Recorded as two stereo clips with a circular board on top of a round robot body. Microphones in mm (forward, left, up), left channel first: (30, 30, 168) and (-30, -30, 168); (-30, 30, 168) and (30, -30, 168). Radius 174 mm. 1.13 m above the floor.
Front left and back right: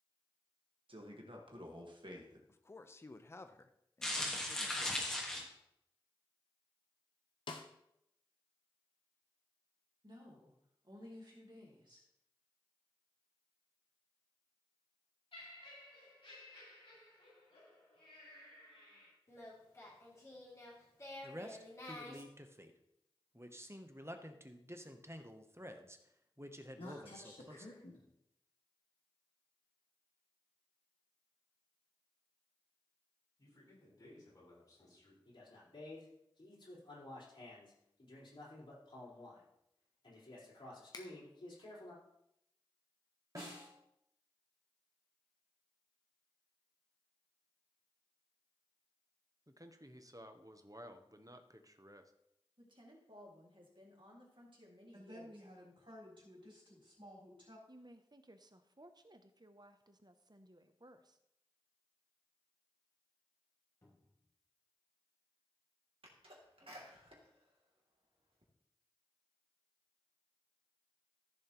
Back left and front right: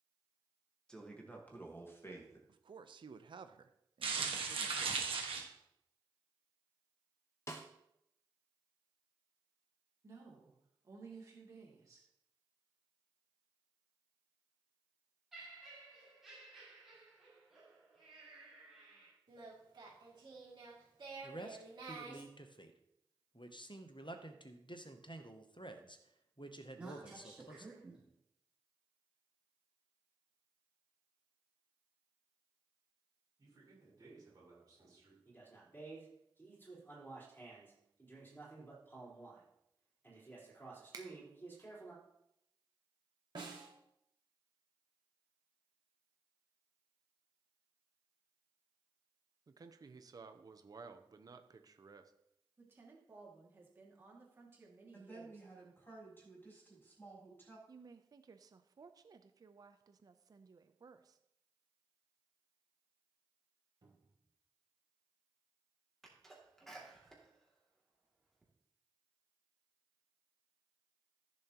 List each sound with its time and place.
0.9 s a man speaking: 145° right, 1.5 m; by 2.4 s 170° right, 1.8 m
2.5 s a man speaking: 15° right, 0.7 m
4.0 s crumpling: 40° right, 1.5 m
7.5 s a snare drum: 75° left, 0.5 m
10.0 s a woman speaking: 100° right, 3 m
15.3 s laughter: 40° left, 5.5 m
19.3 s singing: 10° right, 2.5 m
21.2 s a man speaking: 165° left, 0.9 m
26.8 s a woman speaking: 30° left, 1.7 m
33.4 s a man speaking: straight ahead, 6.5 m
35.2 s a man speaking: 65° left, 4.5 m
40.9 s a finger snap: straight ahead, 0.6 m
43.4 s a snare drum: 85° right, 1.2 m
49.5 s a man speaking: 90° right, 0.9 m
52.6 s a woman speaking: 110° right, 2.5 m
54.9 s a woman speaking: 160° right, 3.5 m
57.7 s a woman speaking: 95° right, 0.6 m
63.8 s a cupboard door: 10° right, 3 m
66.0 s a sneeze: 140° right, 2.5 m